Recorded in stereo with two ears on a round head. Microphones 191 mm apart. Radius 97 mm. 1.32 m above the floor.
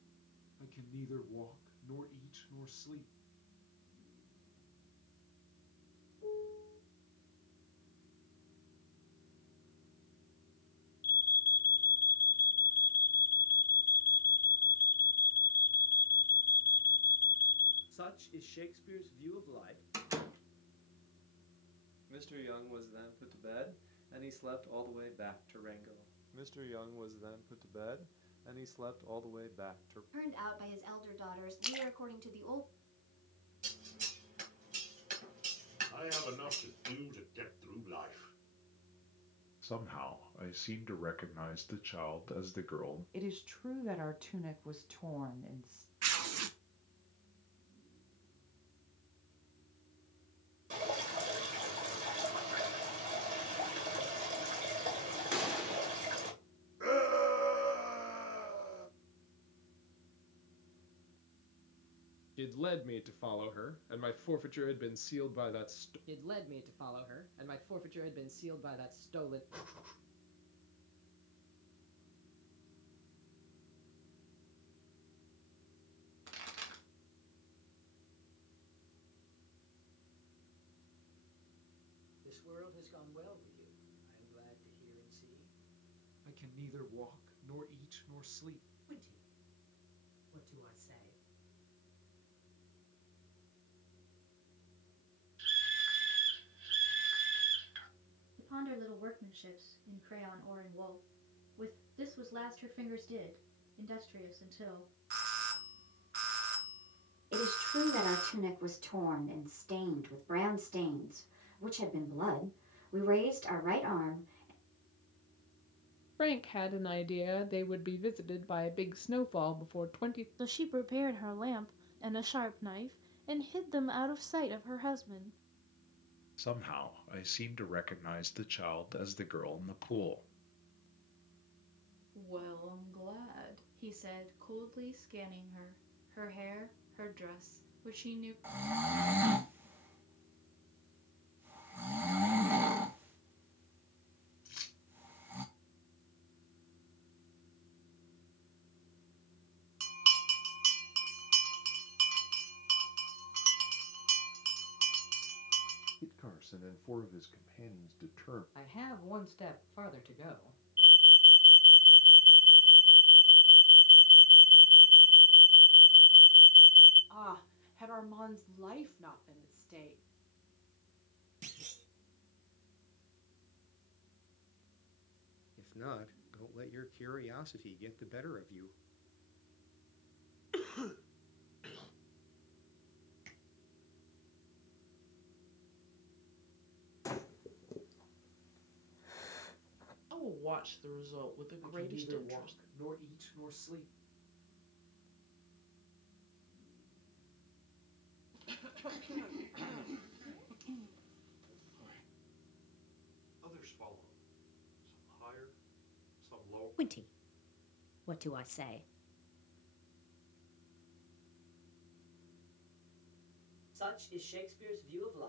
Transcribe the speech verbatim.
I can neither walk, nor eat, nor sleep. Such is Shakespeare's view of life. Mister Young was then put to bed, and he slept all the way back to Rango. Mister Young was then put to bed, and he slept all the way back to... Turned out by his elder daughters, we are according to the old... I have enough to do to get through life. Somehow, I seem to recognize the child as the girl. It is true that our tunic was torn and... It led me to follow her, and my forfeiture had been sealed by that sto- It led me to follow her, and my forfeiture had been sealed by that stolen... This world has gone well with you, I am glad to hear and see. I can neither walk, nor eat, nor sleep. Quinty, what do I say? Ponder little workmanships in crayon or in wool. With this was last her fingers did, industrious until... It is true that our tunic was torn and stained with brown stains, which had been blood. We raised our right arm... Frank had an idea they would be visited by a big snowfall before twenty... So she prepared her lamp and a sharp knife and hid them out of sight of her husband. Somehow, I seem to recognize the child as the girl in the pool. Well, I'm glad, he said, coldly scanning her. Her hair, her dress, which he knew... Kit Carson and four of his companions determined... I have one step farther to go. Ah, had Armand's life not been at stake. If not, don't let your curiosity get the better of you. I will watch the result with the greatest interest. Walk, nor eat, nor sleep. Others follow. Some higher, some lower. Quinty, what do I say? Such is Shakespeare's view of life.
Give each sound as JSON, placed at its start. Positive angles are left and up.
{"t": 0.6, "sound": "a man speaking", "side_deg": 65, "distance_m": 1.1}
{"t": 6.2, "sound": "a piano", "side_deg": 60, "distance_m": 1.0}
{"t": 11.0, "sound": "an alarm", "side_deg": 45, "distance_m": 0.7}
{"t": 17.9, "sound": "a man speaking", "side_deg": 50, "distance_m": 0.6}
{"t": 19.9, "sound": "a door slam", "side_deg": -15, "distance_m": 1.2}
{"t": 22.1, "sound": "a man speaking", "side_deg": -50, "distance_m": 1.8}
{"t": 26.3, "sound": "a man speaking", "side_deg": -15, "distance_m": 0.8}
{"t": 30.1, "sound": "a woman speaking", "side_deg": -80, "distance_m": 1.9}
{"t": 31.6, "sound": "a splash", "side_deg": -5, "distance_m": 0.9}
{"t": 33.6, "sound": "scissors", "side_deg": -40, "distance_m": 3.0}
{"t": 35.9, "sound": "a man speaking", "side_deg": -20, "distance_m": 3.5}
{"t": 39.6, "sound": "a man speaking", "side_deg": 10, "distance_m": 0.8}
{"t": 43.1, "sound": "a woman speaking", "side_deg": -5, "distance_m": 1.0}
{"t": 46.0, "sound": "tearing paper", "side_deg": -80, "distance_m": 0.8}
{"t": 50.7, "sound": "dripping", "side_deg": -35, "distance_m": 3.0}
{"t": 55.3, "sound": "a pop", "side_deg": -5, "distance_m": 1.7}
{"t": 56.8, "sound": "a shout", "side_deg": -70, "distance_m": 3.0}
{"t": 62.4, "sound": "a man speaking", "side_deg": 65, "distance_m": 0.6}
{"t": 66.1, "sound": "a man speaking", "side_deg": -65, "distance_m": 0.6}
{"t": 69.5, "sound": "breathing", "side_deg": -5, "distance_m": 1.3}
{"t": 76.3, "sound": "a pop", "side_deg": -55, "distance_m": 2.5}
{"t": 82.2, "sound": "a man speaking", "side_deg": -85, "distance_m": 4.5}
{"t": 86.2, "sound": "a man speaking", "side_deg": -60, "distance_m": 1.0}
{"t": 88.9, "sound": "a woman speaking", "side_deg": -60, "distance_m": 4.0}
{"t": 95.4, "sound": "a scream", "side_deg": -65, "distance_m": 2.5}
{"t": 98.4, "sound": "a woman speaking", "side_deg": -70, "distance_m": 2.5}
{"t": 105.1, "sound": "a doorbell", "side_deg": -50, "distance_m": 1.5}
{"t": 107.3, "sound": "a woman speaking", "side_deg": -40, "distance_m": 4.0}
{"t": 116.2, "sound": "a woman speaking", "side_deg": 25, "distance_m": 0.6}
{"t": 120.4, "sound": "a woman speaking", "side_deg": -20, "distance_m": 0.6}
{"t": 126.4, "sound": "a man speaking", "side_deg": 45, "distance_m": 0.8}
{"t": 132.2, "sound": "a woman speaking", "side_deg": -40, "distance_m": 1.8}
{"t": 138.4, "sound": "snoring", "side_deg": -10, "distance_m": 0.9}
{"t": 144.4, "sound": "keys jangling", "side_deg": 50, "distance_m": 3.0}
{"t": 149.8, "sound": "a bell", "side_deg": -85, "distance_m": 1.6}
{"t": 156.0, "sound": "a man speaking", "side_deg": 15, "distance_m": 0.7}
{"t": 158.6, "sound": "a man speaking", "side_deg": 25, "distance_m": 1.6}
{"t": 160.8, "sound": "an alarm", "side_deg": -10, "distance_m": 1.7}
{"t": 167.1, "sound": "a woman speaking", "side_deg": -5, "distance_m": 2.0}
{"t": 171.4, "sound": "a clunk", "side_deg": -35, "distance_m": 0.6}
{"t": 175.6, "sound": "a man speaking", "side_deg": 60, "distance_m": 0.6}
{"t": 180.5, "sound": "a cough", "side_deg": 5, "distance_m": 1.0}
{"t": 183.3, "sound": "tapping", "side_deg": -45, "distance_m": 2.5}
{"t": 187.1, "sound": "breathing", "side_deg": 15, "distance_m": 0.6}
{"t": 190.1, "sound": "a woman speaking", "side_deg": -40, "distance_m": 1.3}
{"t": 191.6, "sound": "a man speaking", "side_deg": -75, "distance_m": 3.5}
{"t": 198.3, "sound": "throat clearing", "side_deg": -25, "distance_m": 1.0}
{"t": 203.4, "sound": "a man speaking", "side_deg": -85, "distance_m": 4.5}
{"t": 206.8, "sound": "a woman speaking", "side_deg": 35, "distance_m": 0.5}
{"t": 213.8, "sound": "a man speaking", "side_deg": -40, "distance_m": 4.5}